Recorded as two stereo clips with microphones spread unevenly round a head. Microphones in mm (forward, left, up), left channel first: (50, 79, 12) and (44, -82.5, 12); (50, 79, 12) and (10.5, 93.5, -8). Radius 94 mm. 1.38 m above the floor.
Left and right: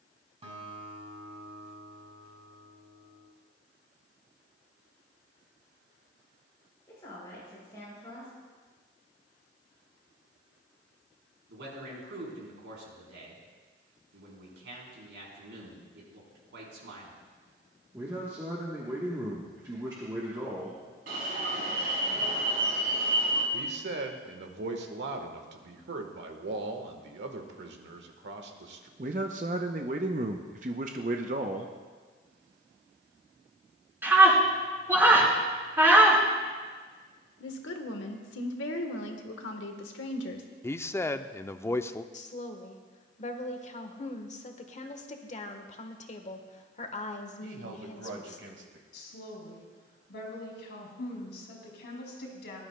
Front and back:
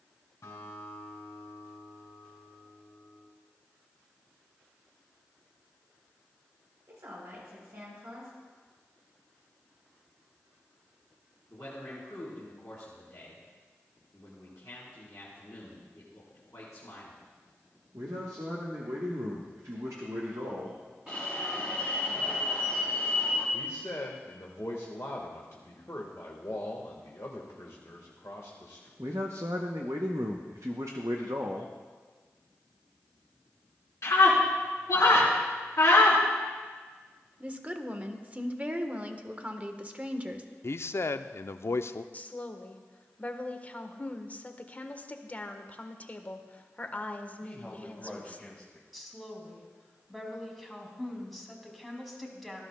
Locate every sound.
0.4 s a guitar: 40° right, 5 m
6.9 s a woman speaking: 160° left, 5.5 m
11.5 s a man speaking: 90° right, 4 m
17.9 s a man speaking: 165° right, 1.2 m
21.1 s an alarm: 120° right, 3.5 m
23.5 s a man speaking: 85° right, 1.4 m
29.0 s a man speaking: 140° right, 0.6 m
34.0 s a scream: 15° right, 4 m
37.4 s a woman speaking: 105° left, 1.3 m
40.6 s a man speaking: 15° left, 0.5 m
42.1 s a woman speaking: 45° left, 1.3 m
47.4 s a man speaking: 110° right, 1.8 m
48.9 s a woman speaking: 75° left, 3 m